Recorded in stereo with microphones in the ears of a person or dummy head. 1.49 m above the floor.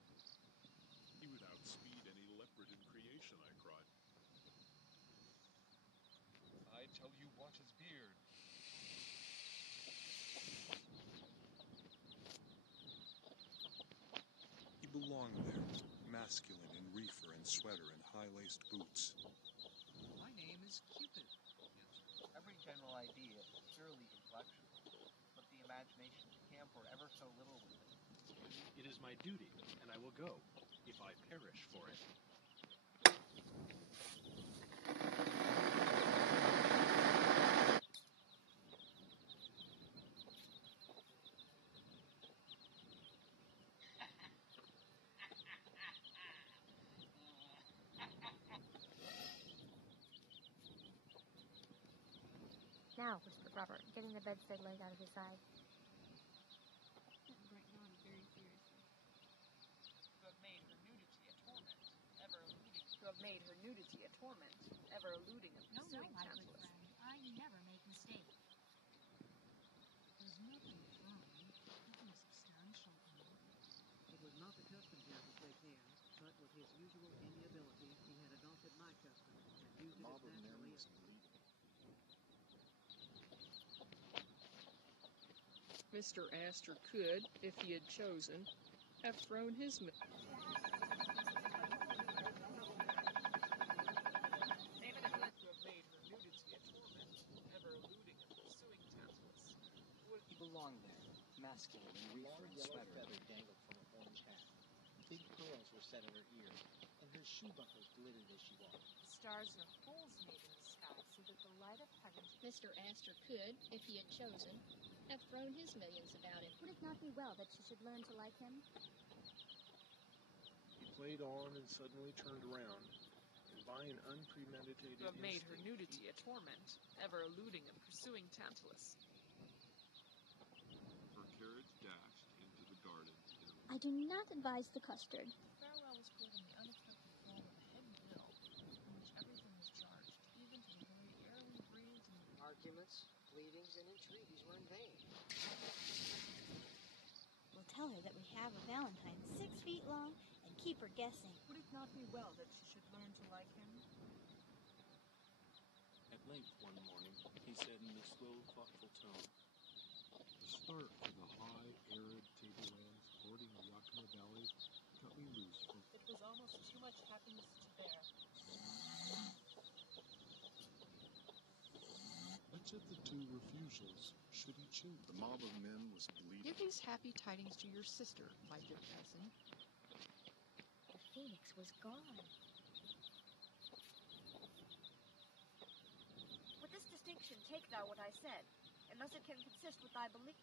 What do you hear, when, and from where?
1.2 s a man speaking: 70° left (ahead or behind)
6.7 s a man speaking: 5° right (ahead or behind)
8.3 s a hiss: 40° left (ahead or behind)
14.8 s a man speaking: 65° left (ahead or behind)
20.2 s a man speaking: 65° left (ahead or behind)
22.3 s a man speaking: 5° right (ahead or behind)
28.8 s a man speaking: 5° right (ahead or behind)
33.0 s boiling: 60° right (ahead or behind)
37.9 s a dropped coin: 20° right (ahead or behind)
43.8 s laughter: centre (ahead or behind)
48.7 s a zipper: 50° left (ahead or behind)
53.0 s a woman speaking: 25° right (ahead or behind)
57.3 s a woman speaking: 15° left (ahead or behind)
60.2 s a woman speaking: 5° right (ahead or behind)
63.0 s a woman speaking: 20° right (ahead or behind)
65.7 s a woman speaking: 70° right (ahead or behind)
70.2 s a woman speaking: 70° left (ahead or behind)
74.1 s a man speaking: 5° left (ahead or behind)
79.9 s a man speaking: 20° right (ahead or behind)
85.9 s a woman speaking: 45° right (ahead or behind)
90.0 s tapping: 50° right (ahead or behind)
95.4 s a woman speaking: 70° right (ahead or behind)
100.3 s a man speaking: 25° left (ahead or behind)
102.1 s a man speaking: 25° right (ahead or behind)
109.0 s a woman speaking: 15° left (ahead or behind)
112.4 s a woman speaking: 30° right (ahead or behind)
116.6 s a woman speaking: 25° right (ahead or behind)
120.8 s a man speaking: 10° right (ahead or behind)
125.0 s a woman speaking: 55° left (ahead or behind)
131.2 s a man speaking: 65° right (ahead or behind)
133.7 s a woman speaking: 20° left (ahead or behind)
135.4 s a woman speaking: 70° left (ahead or behind)
142.4 s a man speaking: 30° left (ahead or behind)
145.3 s a splash: 55° left (ahead or behind)
147.6 s a woman speaking: 35° left (ahead or behind)
151.5 s a woman speaking: 15° right (ahead or behind)
156.1 s a man speaking: 40° left (ahead or behind)
160.4 s a man speaking: 35° left (ahead or behind)
165.9 s a woman speaking: 35° right (ahead or behind)
168.3 s snoring: 80° left
172.5 s a man speaking: 25° right (ahead or behind)
175.1 s a man speaking: 75° right (ahead or behind)
176.4 s a woman speaking: 75° left (ahead or behind)
180.9 s a woman speaking: 5° right (ahead or behind)
186.6 s a woman speaking: 10° right (ahead or behind)